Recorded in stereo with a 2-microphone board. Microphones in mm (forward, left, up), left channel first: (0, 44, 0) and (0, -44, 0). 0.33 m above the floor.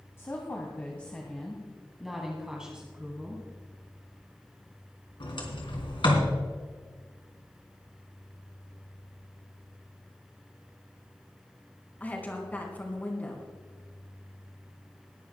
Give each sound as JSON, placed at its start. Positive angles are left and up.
{"t": 0.2, "sound": "a woman speaking", "side_deg": 30, "distance_m": 1.8}
{"t": 5.2, "sound": "a sliding door", "side_deg": 70, "distance_m": 2.5}
{"t": 12.0, "sound": "a woman speaking", "side_deg": 20, "distance_m": 3.0}